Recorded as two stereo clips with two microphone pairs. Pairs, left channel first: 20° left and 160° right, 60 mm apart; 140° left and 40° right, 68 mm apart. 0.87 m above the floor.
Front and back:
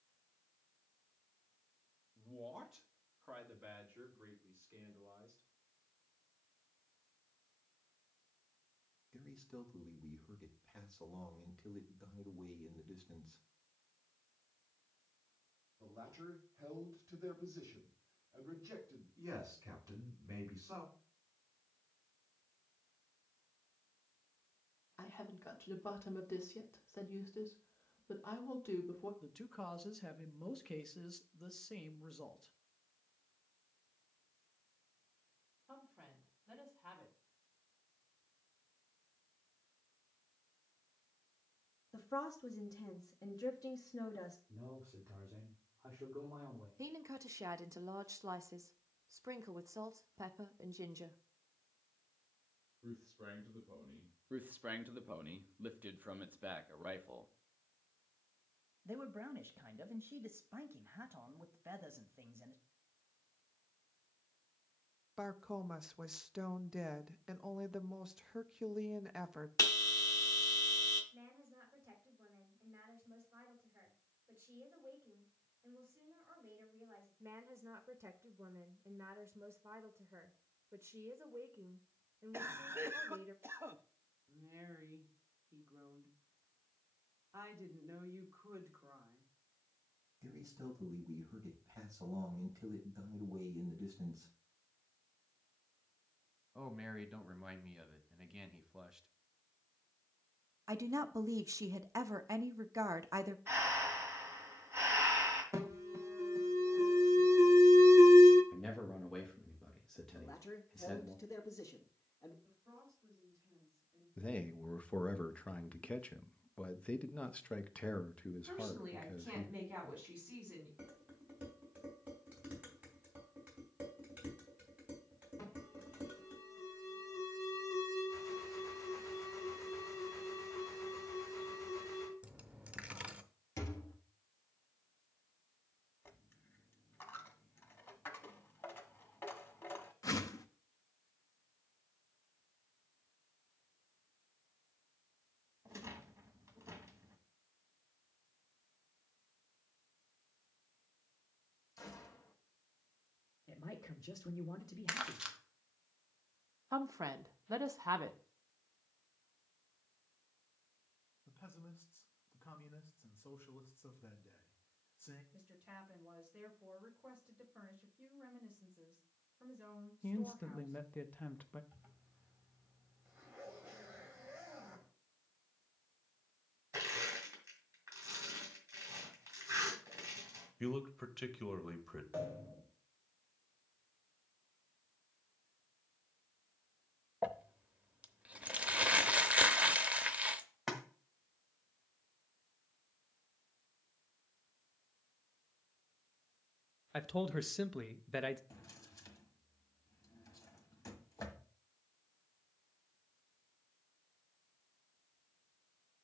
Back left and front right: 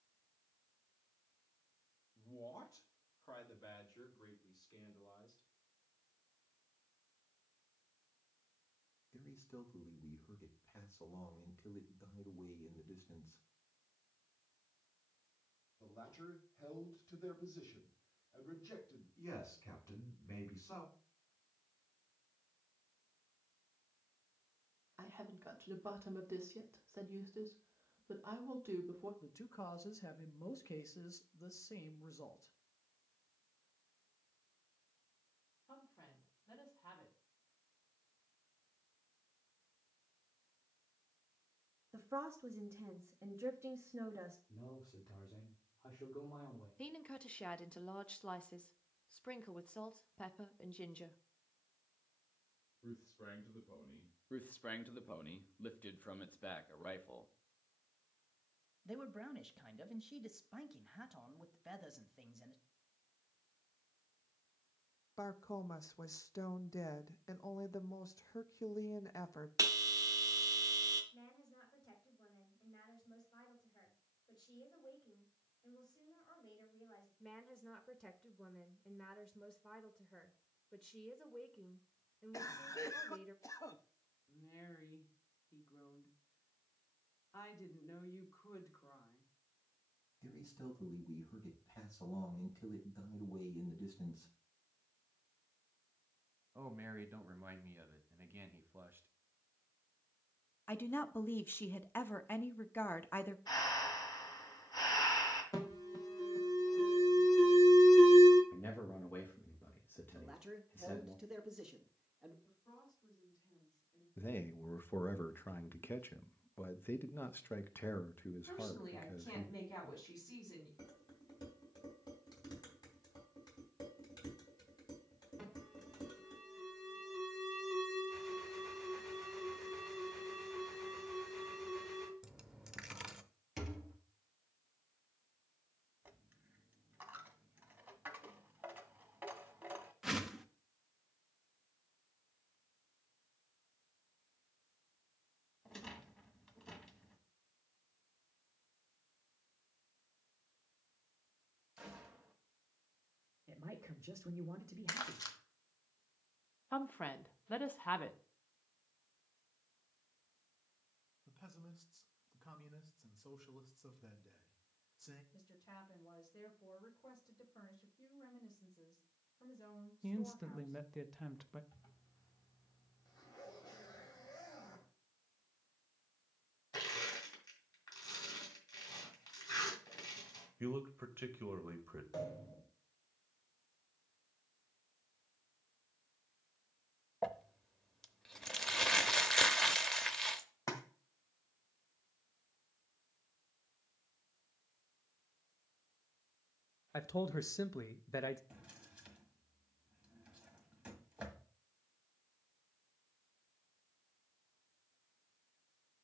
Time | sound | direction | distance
2.2 | a man speaking | 100° left | 1.5 m
9.1 | a man speaking | 100° left | 1.4 m
15.8 | a man speaking | 170° left | 4.5 m
19.2 | a man speaking | 175° left | 5 m
25.0 | a woman speaking | 5° right | 1.2 m
29.2 | a man speaking | 105° left | 0.9 m
35.7 | a woman speaking | 135° left | 2.5 m
41.9 | a woman speaking | 15° left | 0.9 m
44.5 | a man speaking | 155° left | 2 m
46.8 | a woman speaking | 150° right | 0.6 m
52.8 | a man speaking | 175° left | 2 m
54.3 | a man speaking | straight behind | 0.6 m
58.9 | a man speaking | 120° right | 0.8 m
65.2 | a woman speaking | 125° left | 0.5 m
69.6 | a bell | 5° right | 1.3 m
71.1 | a woman speaking | 150° left | 4 m
77.2 | a woman speaking | 145° right | 0.8 m
82.3 | a cough | 165° left | 0.6 m
84.3 | a woman speaking | 170° left | 1.4 m
90.2 | a man speaking | 170° left | 4 m
96.5 | a man speaking | 85° right | 0.9 m
100.7 | a woman speaking | 165° right | 0.6 m
103.5 | breathing | 150° left | 2 m
105.5 | an alarm | 165° left | 1.3 m
108.5 | a man speaking | 105° left | 1.1 m
110.2 | a man speaking | 45° left | 1.5 m
112.4 | a woman speaking | 160° left | 5 m
114.2 | a man speaking | 90° left | 0.6 m
118.5 | a woman speaking | 135° left | 3.5 m
120.8 | dishes clattering | 140° left | 3 m
125.4 | an alarm | 50° left | 2.5 m
132.2 | a dropped coin | 110° right | 0.6 m
133.6 | a thud | 45° left | 1.7 m
136.1 | a dropped coin | 5° left | 0.8 m
140.0 | a whoosh | 45° left | 0.6 m
145.7 | a rattle | 145° right | 1.1 m
151.8 | a gunshot | 40° left | 1.3 m
153.5 | a man speaking | 10° left | 1.2 m
154.9 | crumpling | 125° left | 1.0 m
156.7 | a woman speaking | 160° right | 0.6 m
161.3 | a man speaking | 45° left | 1.2 m
165.3 | a woman speaking | 130° left | 2.5 m
170.0 | a woman speaking | 55° left | 0.6 m
171.7 | a zipper | 135° left | 3 m
176.7 | crushing | 160° left | 2.5 m
180.6 | a man speaking | 70° right | 0.9 m
182.1 | a pop | 145° left | 2.5 m
187.2 | crumpling | 140° right | 0.6 m
190.7 | a splash | 115° left | 1.3 m
196.9 | a man speaking | 110° left | 0.5 m
198.5 | a drawer | 35° left | 1.5 m